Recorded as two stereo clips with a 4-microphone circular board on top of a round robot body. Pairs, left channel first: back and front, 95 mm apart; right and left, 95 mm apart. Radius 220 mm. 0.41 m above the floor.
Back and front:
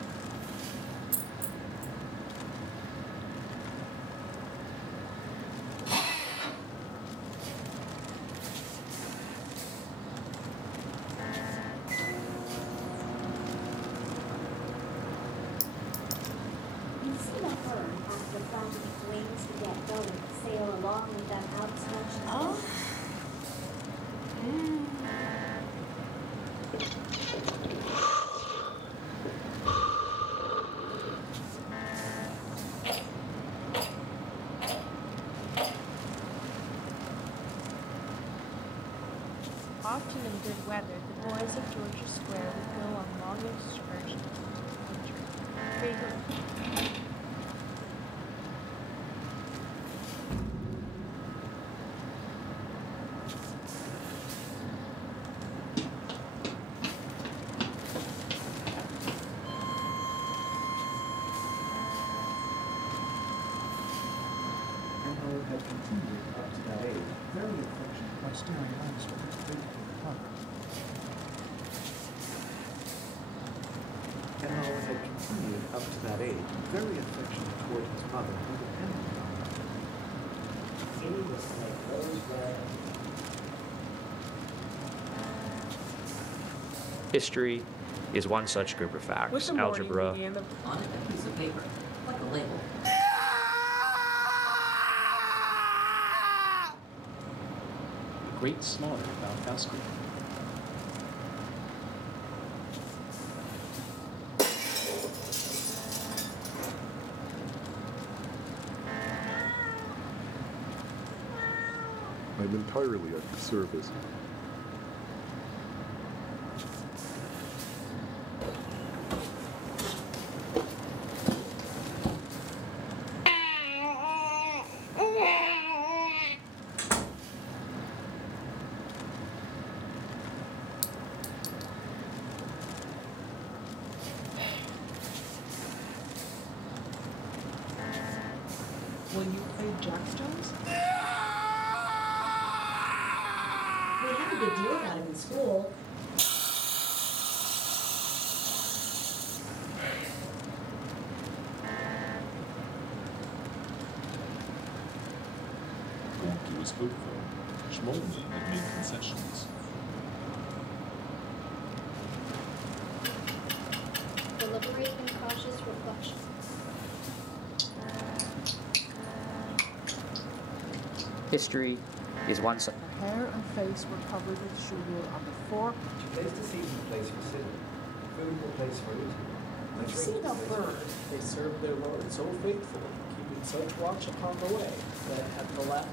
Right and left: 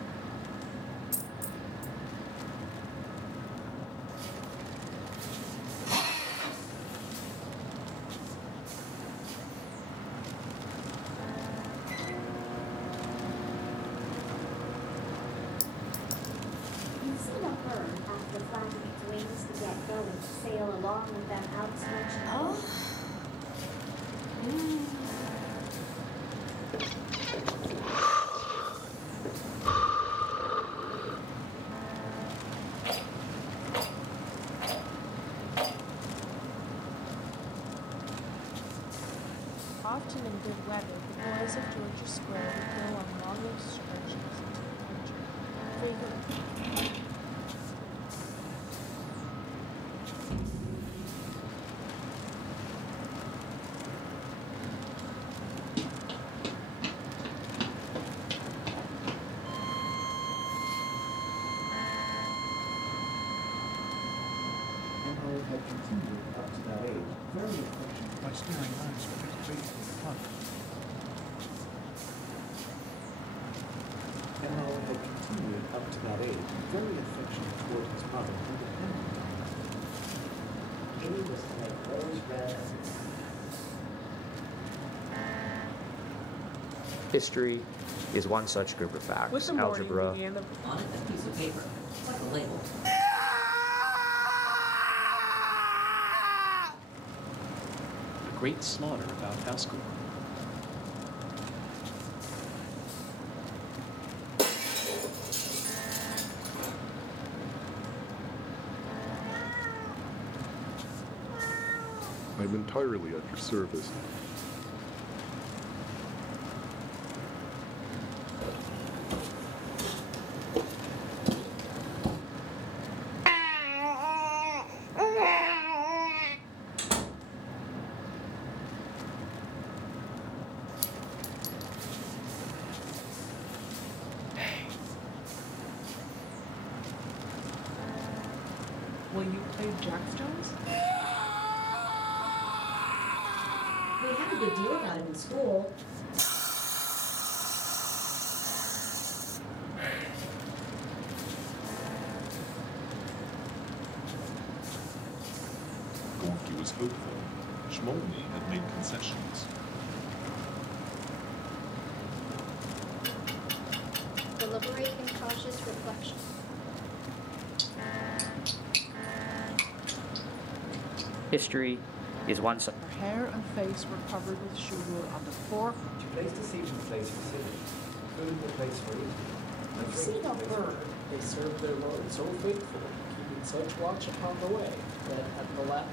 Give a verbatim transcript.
Often in good weather, the boys of Georgia Square would go on long excursions in winter. Empire had continued up to that age, very affectionate by sparing lives for their faithful conquest. Empire had continued up to that age, very affectionate toward his mother and dependent on her. He was like those bad. History is one such group of facts. With the algebra. On a piece of paper, like a label. Great slaughter about Felscream. I'm entirely at your service. When you played Jackstones? We have a good deal about it in school. Gonky was hopeful. Schmollman had made concessions. Deliberate and cautious reflection. History is one such. Her hair and face were covered with sugar on the fork. Today's decision place facility. Critical place for it. I've seen a bird. They served their Lord so faithfully, keeping such watch upon the way, that at the last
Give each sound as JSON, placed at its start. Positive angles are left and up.
{"t": 1.1, "sound": "a dropped coin", "azimuth_deg": 30, "distance_m": 1.7}
{"t": 5.9, "sound": "a drill", "azimuth_deg": 150, "distance_m": 4.0}
{"t": 11.9, "sound": "a microwave", "azimuth_deg": 150, "distance_m": 5.0}
{"t": 15.6, "sound": "a clink", "azimuth_deg": -125, "distance_m": 1.2}
{"t": 17.0, "sound": "a woman speaking", "azimuth_deg": 180, "distance_m": 3.0}
{"t": 22.3, "sound": "laughter", "azimuth_deg": -125, "distance_m": 1.7}
{"t": 26.7, "sound": "breathing", "azimuth_deg": -165, "distance_m": 0.5}
{"t": 32.8, "sound": "a rattle", "azimuth_deg": 150, "distance_m": 3.0}
{"t": 39.8, "sound": "a woman speaking", "azimuth_deg": -110, "distance_m": 1.0}
{"t": 46.3, "sound": "a rattle", "azimuth_deg": 85, "distance_m": 2.5}
{"t": 50.3, "sound": "an explosion", "azimuth_deg": 110, "distance_m": 2.0}
{"t": 55.8, "sound": "running footsteps", "azimuth_deg": 130, "distance_m": 5.5}
{"t": 59.5, "sound": "a violin", "azimuth_deg": -175, "distance_m": 2.0}
{"t": 65.0, "sound": "a man speaking", "azimuth_deg": 130, "distance_m": 5.0}
{"t": 68.2, "sound": "a man speaking", "azimuth_deg": 10, "distance_m": 1.3}
{"t": 74.4, "sound": "a man speaking", "azimuth_deg": 75, "distance_m": 2.0}
{"t": 80.9, "sound": "a man speaking", "azimuth_deg": 180, "distance_m": 3.5}
{"t": 87.1, "sound": "a man speaking", "azimuth_deg": -90, "distance_m": 0.8}
{"t": 89.3, "sound": "a woman speaking", "azimuth_deg": -140, "distance_m": 1.5}
{"t": 90.6, "sound": "a man speaking", "azimuth_deg": 135, "distance_m": 6.0}
{"t": 92.8, "sound": "a scream", "azimuth_deg": 45, "distance_m": 1.3}
{"t": 98.3, "sound": "a man speaking", "azimuth_deg": 180, "distance_m": 1.5}
{"t": 104.4, "sound": "breaking glass", "azimuth_deg": 125, "distance_m": 5.5}
{"t": 109.1, "sound": "a cat meowing", "azimuth_deg": 145, "distance_m": 1.8}
{"t": 112.4, "sound": "a man speaking", "azimuth_deg": -5, "distance_m": 0.8}
{"t": 118.4, "sound": "footsteps", "azimuth_deg": 80, "distance_m": 2.0}
{"t": 123.3, "sound": "a baby crying", "azimuth_deg": 155, "distance_m": 0.5}
{"t": 126.8, "sound": "a door slam", "azimuth_deg": 110, "distance_m": 3.0}
{"t": 130.8, "sound": "a clink", "azimuth_deg": -140, "distance_m": 1.0}
{"t": 134.3, "sound": "whispering", "azimuth_deg": 10, "distance_m": 1.0}
{"t": 139.1, "sound": "a woman speaking", "azimuth_deg": 165, "distance_m": 2.0}
{"t": 140.7, "sound": "a scream", "azimuth_deg": 90, "distance_m": 2.5}
{"t": 144.0, "sound": "a woman speaking", "azimuth_deg": 145, "distance_m": 6.5}
{"t": 146.2, "sound": "a hiss", "azimuth_deg": 25, "distance_m": 0.5}
{"t": 149.8, "sound": "whispering", "azimuth_deg": 165, "distance_m": 4.5}
{"t": 156.2, "sound": "a man speaking", "azimuth_deg": 170, "distance_m": 1.7}
{"t": 163.0, "sound": "ticking", "azimuth_deg": 145, "distance_m": 7.5}
{"t": 164.4, "sound": "a woman speaking", "azimuth_deg": -175, "distance_m": 3.0}
{"t": 167.6, "sound": "a splash", "azimuth_deg": 130, "distance_m": 4.5}
{"t": 171.3, "sound": "a man speaking", "azimuth_deg": 150, "distance_m": 0.8}
{"t": 172.8, "sound": "a woman speaking", "azimuth_deg": 170, "distance_m": 1.0}
{"t": 176.0, "sound": "a man speaking", "azimuth_deg": 155, "distance_m": 5.0}
{"t": 179.8, "sound": "a woman speaking", "azimuth_deg": 135, "distance_m": 3.0}
{"t": 181.1, "sound": "a man speaking", "azimuth_deg": 135, "distance_m": 3.0}